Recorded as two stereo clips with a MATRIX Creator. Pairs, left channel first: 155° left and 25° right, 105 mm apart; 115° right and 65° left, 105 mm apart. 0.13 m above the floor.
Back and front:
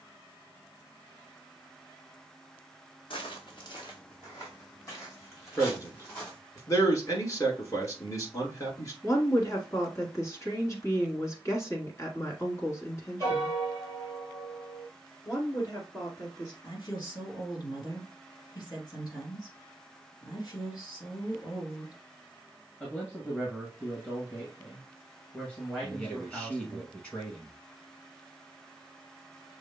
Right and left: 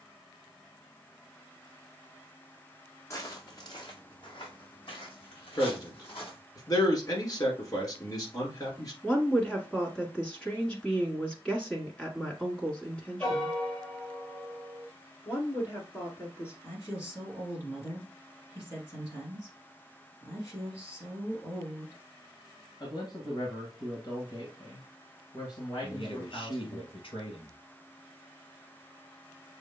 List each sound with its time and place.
3.1 s footsteps: 175° right, 1.3 m; by 6.4 s 140° right, 4 m
5.6 s a man speaking: 155° right, 1.7 m
9.0 s a woman speaking: 175° left, 1.4 m
13.2 s a piano: 165° right, 2.5 m
15.2 s a woman speaking: 165° right, 1.8 m
16.6 s a woman speaking: 165° right, 3 m
22.8 s a man speaking: 130° right, 1.7 m
25.8 s a man speaking: 130° right, 2.5 m